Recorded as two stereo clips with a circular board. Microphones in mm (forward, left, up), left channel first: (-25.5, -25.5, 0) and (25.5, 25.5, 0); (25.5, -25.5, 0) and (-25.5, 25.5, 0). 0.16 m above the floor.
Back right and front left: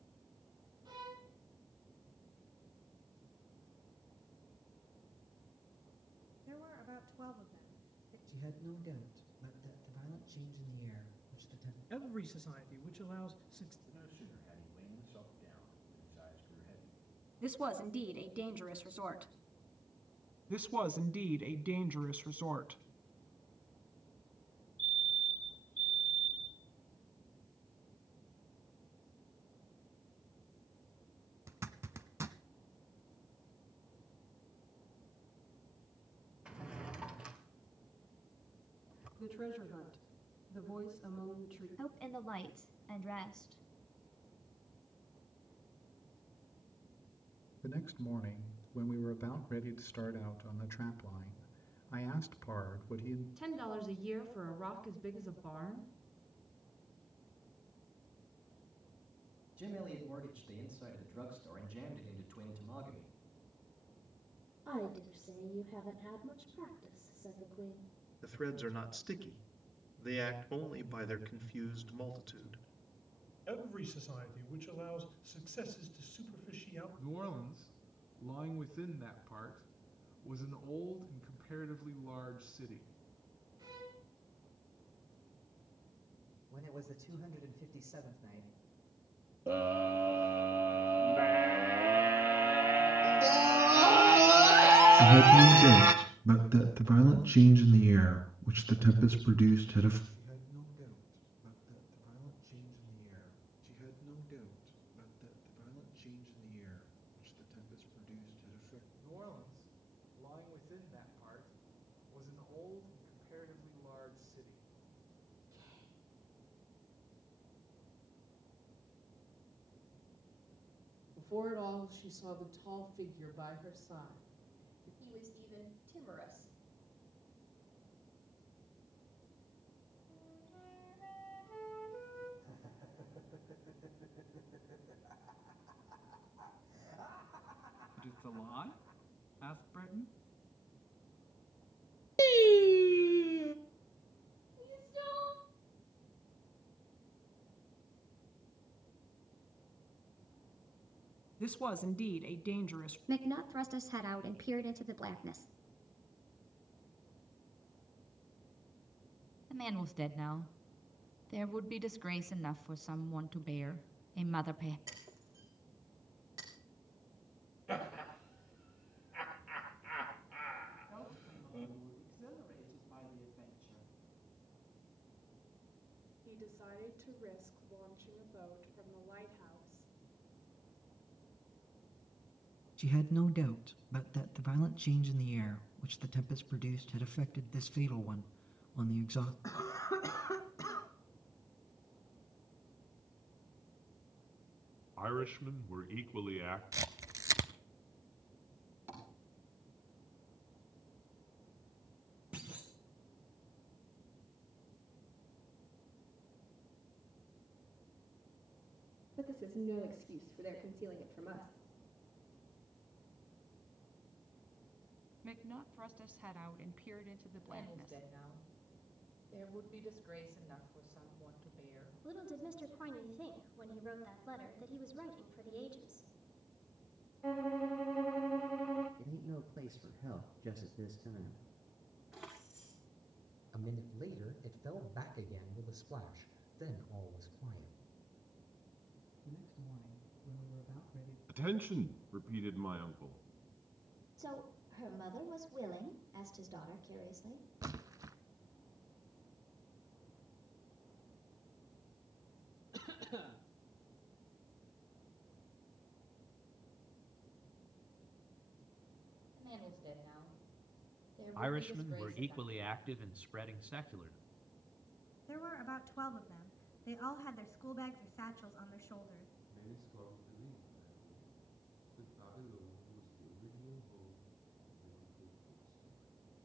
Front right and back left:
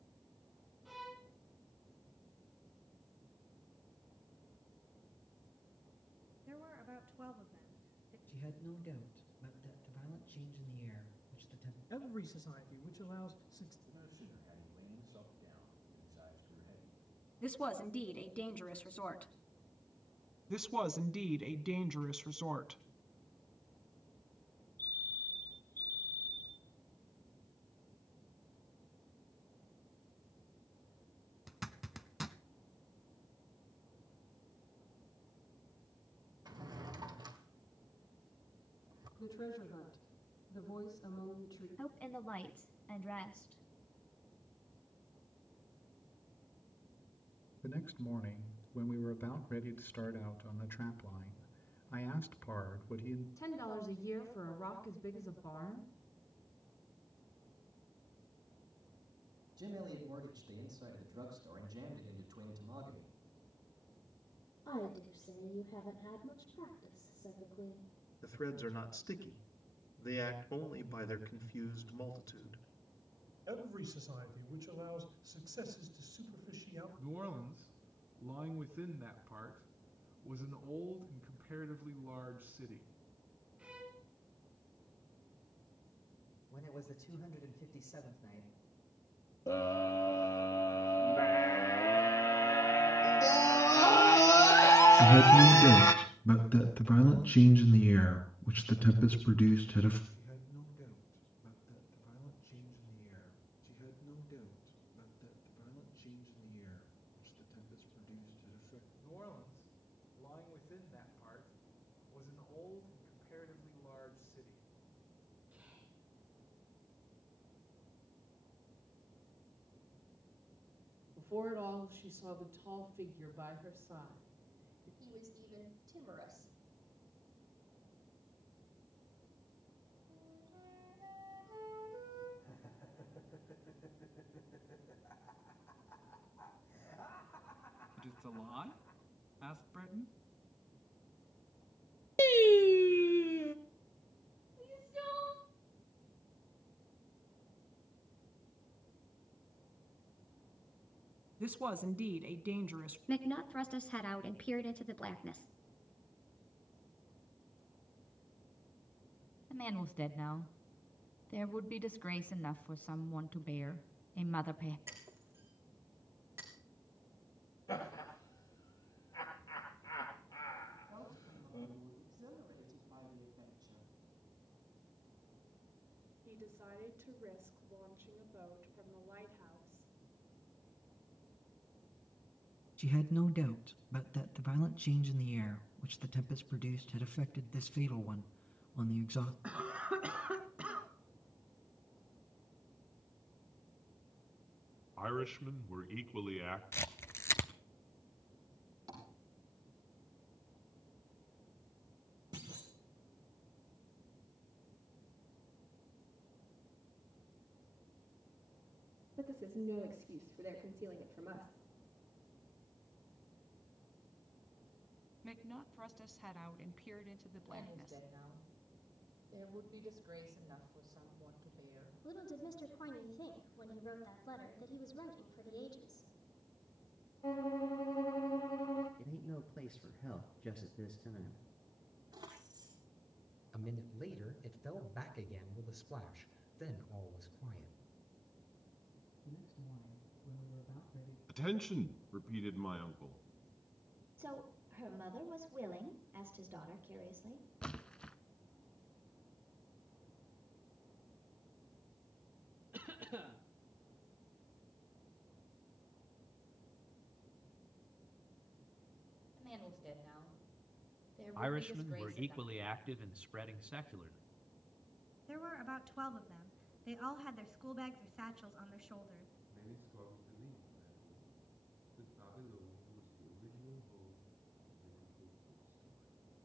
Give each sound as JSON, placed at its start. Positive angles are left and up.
{"t": 0.8, "sound": "a violin", "azimuth_deg": 45, "distance_m": 3.5}
{"t": 6.5, "sound": "a woman speaking", "azimuth_deg": 75, "distance_m": 2.5}
{"t": 8.3, "sound": "a man speaking", "azimuth_deg": 15, "distance_m": 4.0}
{"t": 11.9, "sound": "a man speaking", "azimuth_deg": -55, "distance_m": 2.0}
{"t": 13.9, "sound": "a man speaking", "azimuth_deg": 110, "distance_m": 8.0}
{"t": 17.4, "sound": "a woman speaking", "azimuth_deg": 0, "distance_m": 1.8}
{"t": 20.5, "sound": "a woman speaking", "azimuth_deg": 65, "distance_m": 1.1}
{"t": 24.8, "sound": "a fire alarm", "azimuth_deg": -75, "distance_m": 2.5}
{"t": 31.5, "sound": "a zipper", "azimuth_deg": 50, "distance_m": 0.8}
{"t": 36.5, "sound": "a drawer", "azimuth_deg": 120, "distance_m": 1.3}
{"t": 39.2, "sound": "a woman speaking", "azimuth_deg": -35, "distance_m": 7.0}
{"t": 41.8, "sound": "a woman speaking", "azimuth_deg": -70, "distance_m": 1.0}
{"t": 47.6, "sound": "a man speaking", "azimuth_deg": -90, "distance_m": 2.0}
{"t": 53.4, "sound": "a woman speaking", "azimuth_deg": -35, "distance_m": 2.5}
{"t": 59.6, "sound": "a man speaking", "azimuth_deg": 120, "distance_m": 8.5}
{"t": 64.7, "sound": "a woman speaking", "azimuth_deg": -30, "distance_m": 4.5}
{"t": 68.2, "sound": "a man speaking", "azimuth_deg": -45, "distance_m": 2.5}
{"t": 73.5, "sound": "a man speaking", "azimuth_deg": 145, "distance_m": 4.0}
{"t": 77.0, "sound": "a man speaking", "azimuth_deg": 105, "distance_m": 1.8}
{"t": 83.6, "sound": "a violin", "azimuth_deg": 60, "distance_m": 3.0}
{"t": 86.5, "sound": "a man speaking", "azimuth_deg": -5, "distance_m": 6.0}
{"t": 89.5, "sound": "a scream", "azimuth_deg": -10, "distance_m": 3.0}
{"t": 94.9, "sound": "a man speaking", "azimuth_deg": 10, "distance_m": 2.0}
{"t": 100.1, "sound": "a man speaking", "azimuth_deg": 5, "distance_m": 6.5}
{"t": 103.6, "sound": "a man speaking", "azimuth_deg": -40, "distance_m": 3.0}
{"t": 109.0, "sound": "a man speaking", "azimuth_deg": 10, "distance_m": 7.0}
{"t": 115.5, "sound": "whispering", "azimuth_deg": 70, "distance_m": 2.5}
{"t": 121.2, "sound": "a woman speaking", "azimuth_deg": 80, "distance_m": 4.0}
{"t": 125.0, "sound": "a woman speaking", "azimuth_deg": 110, "distance_m": 5.5}
{"t": 130.1, "sound": "a flute", "azimuth_deg": 140, "distance_m": 5.0}
{"t": 132.4, "sound": "laughter", "azimuth_deg": 10, "distance_m": 7.0}
{"t": 138.0, "sound": "a man speaking", "azimuth_deg": -150, "distance_m": 1.4}
{"t": 142.2, "sound": "singing", "azimuth_deg": -95, "distance_m": 0.9}
{"t": 144.6, "sound": "crying", "azimuth_deg": 60, "distance_m": 8.5}
{"t": 151.4, "sound": "a woman speaking", "azimuth_deg": 175, "distance_m": 1.1}
{"t": 153.1, "sound": "a woman speaking", "azimuth_deg": 20, "distance_m": 1.8}
{"t": 159.5, "sound": "a woman speaking", "azimuth_deg": -50, "distance_m": 1.1}
{"t": 164.9, "sound": "breaking glass", "azimuth_deg": 80, "distance_m": 3.5}
{"t": 167.7, "sound": "laughter", "azimuth_deg": -40, "distance_m": 4.0}
{"t": 170.7, "sound": "a woman speaking", "azimuth_deg": 120, "distance_m": 9.5}
{"t": 176.2, "sound": "a woman speaking", "azimuth_deg": 90, "distance_m": 3.0}
{"t": 182.8, "sound": "a man speaking", "azimuth_deg": -80, "distance_m": 1.1}
{"t": 189.4, "sound": "a cough", "azimuth_deg": -155, "distance_m": 1.8}
{"t": 195.0, "sound": "a man speaking", "azimuth_deg": 50, "distance_m": 1.3}
{"t": 196.7, "sound": "a camera shutter", "azimuth_deg": 5, "distance_m": 0.6}
{"t": 198.9, "sound": "tapping", "azimuth_deg": 105, "distance_m": 9.0}
{"t": 202.3, "sound": "a clunk", "azimuth_deg": 115, "distance_m": 2.0}
{"t": 209.2, "sound": "a woman speaking", "azimuth_deg": 95, "distance_m": 3.5}
{"t": 215.2, "sound": "a woman speaking", "azimuth_deg": 45, "distance_m": 1.1}
{"t": 217.4, "sound": "a woman speaking", "azimuth_deg": 115, "distance_m": 6.0}
{"t": 222.0, "sound": "a woman speaking", "azimuth_deg": -30, "distance_m": 8.5}
{"t": 227.2, "sound": "a violin", "azimuth_deg": -45, "distance_m": 4.0}
{"t": 229.0, "sound": "a man speaking", "azimuth_deg": 25, "distance_m": 1.8}
{"t": 232.1, "sound": "keys jangling", "azimuth_deg": 130, "distance_m": 6.5}
{"t": 233.5, "sound": "a man speaking", "azimuth_deg": 45, "distance_m": 3.0}
{"t": 239.2, "sound": "a man speaking", "azimuth_deg": -5, "distance_m": 7.0}
{"t": 241.3, "sound": "a man speaking", "azimuth_deg": 30, "distance_m": 1.4}
{"t": 244.2, "sound": "a woman speaking", "azimuth_deg": 80, "distance_m": 4.0}
{"t": 247.6, "sound": "a splash", "azimuth_deg": 30, "distance_m": 0.6}
{"t": 252.7, "sound": "a cough", "azimuth_deg": 75, "distance_m": 3.0}
{"t": 259.4, "sound": "a woman speaking", "azimuth_deg": 50, "distance_m": 5.5}
{"t": 261.4, "sound": "a man speaking", "azimuth_deg": 85, "distance_m": 1.1}
{"t": 265.3, "sound": "a woman speaking", "azimuth_deg": -145, "distance_m": 1.9}
{"t": 269.5, "sound": "a man speaking", "azimuth_deg": 75, "distance_m": 8.0}